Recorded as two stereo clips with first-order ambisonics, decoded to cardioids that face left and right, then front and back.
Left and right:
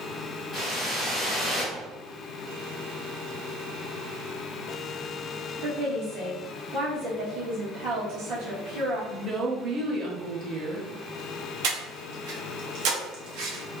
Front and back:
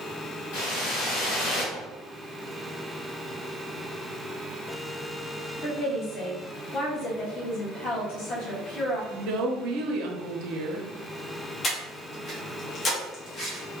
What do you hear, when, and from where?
0.5 s a whoosh: 5° left, 2 m
5.6 s a woman speaking: 55° right, 1.7 m
9.1 s a woman speaking: 150° right, 1.1 m
11.6 s breathing: 65° right, 1.2 m